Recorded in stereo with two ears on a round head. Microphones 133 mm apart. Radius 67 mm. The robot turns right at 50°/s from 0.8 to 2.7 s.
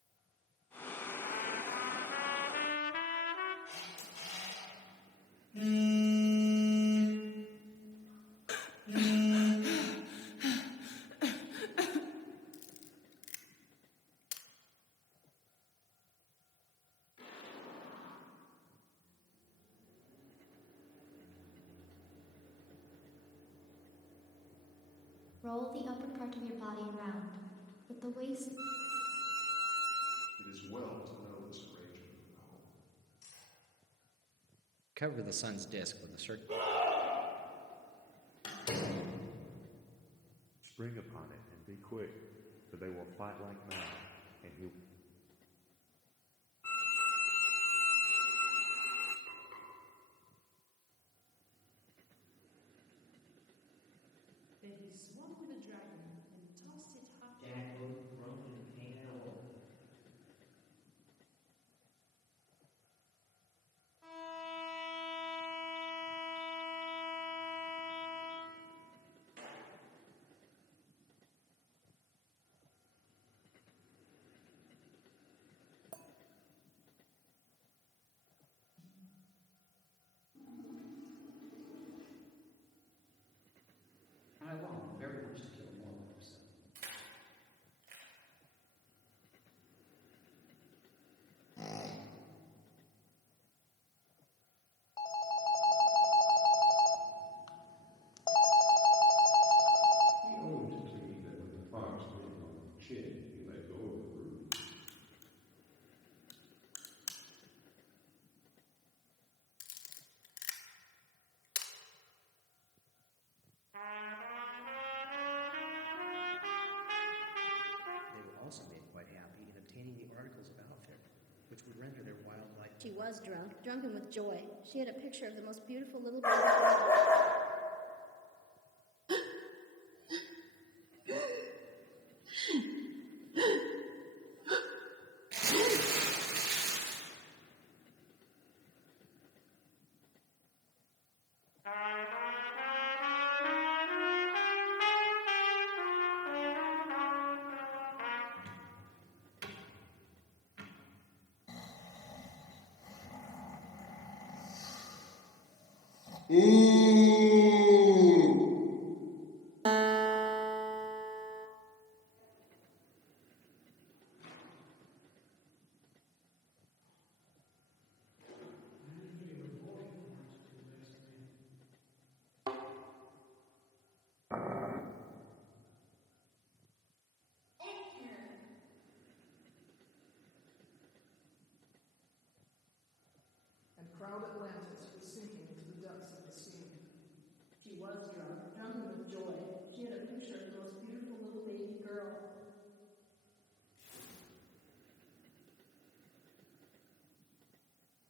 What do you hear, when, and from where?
1.2 s a trumpet: 40° left, 0.6 m; by 3.5 s 115° left, 0.6 m
3.6 s a camera shutter: 55° left (ahead or behind), 6 m
5.5 s a phone buzzing: 45° left (ahead or behind), 4 m
8.5 s breathing: 80° left, 0.6 m
12.5 s a camera shutter: 55° left (ahead or behind), 0.6 m
17.2 s an explosion: 40° left (ahead or behind), 3 m
19.0 s a microwave: 35° right (ahead or behind), 3 m
25.4 s a woman speaking: 5° right (ahead or behind), 2.5 m
28.6 s a violin: 25° right (ahead or behind), 0.7 m
30.4 s a man speaking: 25° left (ahead or behind), 2.5 m
33.2 s cutlery clinking: 65° left (ahead or behind), 4 m
35.0 s a man speaking: 70° right (ahead or behind), 0.5 m
36.5 s a scream: 35° right (ahead or behind), 5.5 m
38.4 s a door slam: 35° left (ahead or behind), 3.5 m
40.6 s a man speaking: 15° right (ahead or behind), 0.5 m
43.7 s a clap: 50° left (ahead or behind), 3.5 m
46.6 s a violin: 15° left (ahead or behind), 0.8 m
49.3 s frying: 80° left, 4 m
54.6 s a woman speaking: 65° right (ahead or behind), 2 m
57.4 s a man speaking: 75° left (ahead or behind), 3.5 m
64.0 s a violin: centre (ahead or behind), 2.5 m
69.4 s a gunshot: 65° right (ahead or behind), 2.5 m
75.9 s a clink: 30° right (ahead or behind), 0.7 m
78.8 s a snare drum: centre (ahead or behind), 3 m
80.3 s a splash: 30° left (ahead or behind), 2.5 m
84.4 s a man speaking: 5° right (ahead or behind), 3 m
86.8 s crushing: 60° right (ahead or behind), 3.5 m
91.6 s a squeak: 25° left (ahead or behind), 1.4 m
95.0 s a phone ringing: 25° left (ahead or behind), 0.5 m
100.2 s a man speaking: 15° right (ahead or behind), 2.5 m
104.5 s a crack: 20° left (ahead or behind), 1.1 m
109.6 s a camera shutter: 60° left (ahead or behind), 0.9 m
113.7 s a trumpet: 50° right (ahead or behind), 1.0 m
118.1 s a man speaking: 65° right (ahead or behind), 1.0 m
122.8 s a woman speaking: 55° right (ahead or behind), 0.6 m
126.2 s a dog barking: 15° left (ahead or behind), 3 m
129.1 s a gasp: 35° right (ahead or behind), 0.6 m
135.3 s crumpling: 70° right (ahead or behind), 4 m
141.7 s a trumpet: 50° left (ahead or behind), 1.2 m
148.4 s a cupboard door: 80° right, 1.2 m
151.5 s snoring: 25° left (ahead or behind), 1.0 m
156.3 s a shout: 80° left, 1.3 m
159.7 s a guitar: 35° right (ahead or behind), 0.7 m
162.2 s a drawer: 80° left, 5.5 m
168.8 s a man speaking: 40° left (ahead or behind), 6 m
172.5 s a thud: 30° right (ahead or behind), 1.5 m
174.3 s boiling: 15° right (ahead or behind), 0.8 m
177.6 s a child speaking: 30° right (ahead or behind), 3.5 m
183.8 s a woman speaking: 20° left (ahead or behind), 1.9 m
187.6 s a woman speaking: 15° right (ahead or behind), 2.5 m
193.8 s tearing paper: 70° left (ahead or behind), 5.5 m